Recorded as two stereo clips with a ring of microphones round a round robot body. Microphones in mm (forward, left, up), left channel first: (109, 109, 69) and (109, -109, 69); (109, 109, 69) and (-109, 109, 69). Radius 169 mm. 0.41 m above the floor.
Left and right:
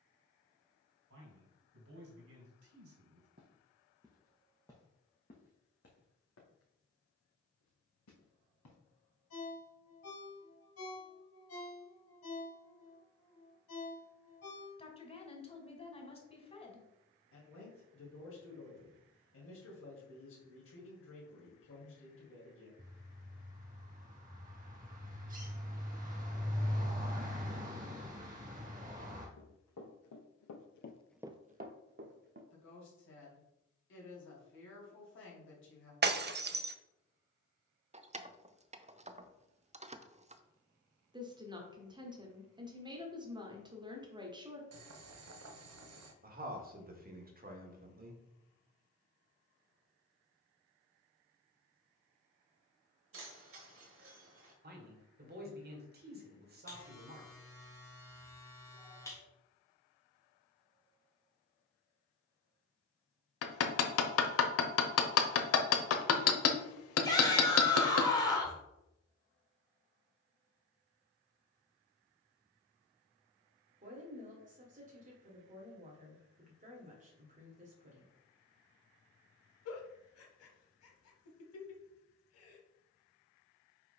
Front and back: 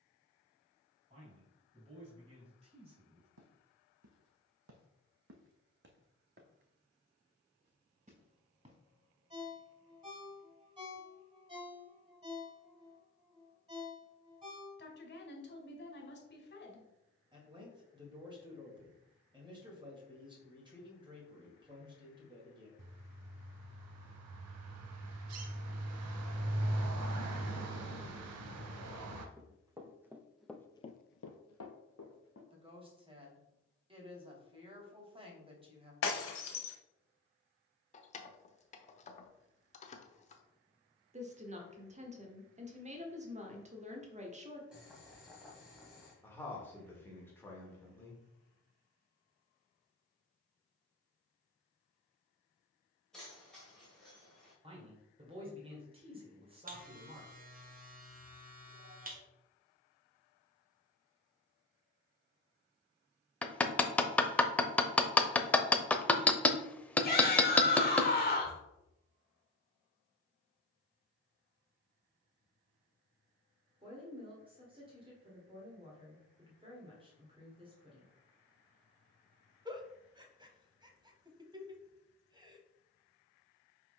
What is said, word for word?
Finally, the boys began to tease him with it. Doctor Gannon told me then I must be fed. At length the door stood open, and Mister Fledgeby's retreating drapery plunged into bed again. The ghost said, "It is a fearful thing that you have done." This did not content him, and he made up his mind to learn to write short. "Aha," said the Phoenix triumphantly. Finally, the boys began to tease him with saucy remarks. Boiling milk substituted for the boiling water would very much improve this pudding.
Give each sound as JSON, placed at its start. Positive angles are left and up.
{"t": 1.1, "sound": "a man speaking", "azimuth_deg": -110, "distance_m": 3.0}
{"t": 3.4, "sound": "footsteps", "azimuth_deg": -155, "distance_m": 1.4}
{"t": 9.3, "sound": "a ringtone", "azimuth_deg": 115, "distance_m": 3.0}
{"t": 14.8, "sound": "a woman speaking", "azimuth_deg": 30, "distance_m": 2.0}
{"t": 17.3, "sound": "a man speaking", "azimuth_deg": 110, "distance_m": 2.5}
{"t": 22.8, "sound": "a bird", "azimuth_deg": -155, "distance_m": 0.5}
{"t": 29.4, "sound": "running footsteps", "azimuth_deg": 105, "distance_m": 2.5}
{"t": 32.5, "sound": "a woman speaking", "azimuth_deg": 115, "distance_m": 2.5}
{"t": 36.0, "sound": "breaking glass", "azimuth_deg": -45, "distance_m": 0.7}
{"t": 37.9, "sound": "keys jangling", "azimuth_deg": -40, "distance_m": 0.7}
{"t": 41.1, "sound": "a woman speaking", "azimuth_deg": -150, "distance_m": 1.3}
{"t": 44.7, "sound": "boiling", "azimuth_deg": -90, "distance_m": 0.9}
{"t": 46.2, "sound": "a man speaking", "azimuth_deg": -75, "distance_m": 1.7}
{"t": 53.1, "sound": "keys jangling", "azimuth_deg": -90, "distance_m": 1.8}
{"t": 54.6, "sound": "a man speaking", "azimuth_deg": -120, "distance_m": 1.8}
{"t": 56.7, "sound": "a buzzer", "azimuth_deg": 160, "distance_m": 1.4}
{"t": 63.4, "sound": "hammering", "azimuth_deg": 85, "distance_m": 0.9}
{"t": 67.0, "sound": "a shout", "azimuth_deg": 25, "distance_m": 1.9}
{"t": 73.8, "sound": "a woman speaking", "azimuth_deg": -125, "distance_m": 1.8}
{"t": 79.7, "sound": "a giggle", "azimuth_deg": 110, "distance_m": 1.1}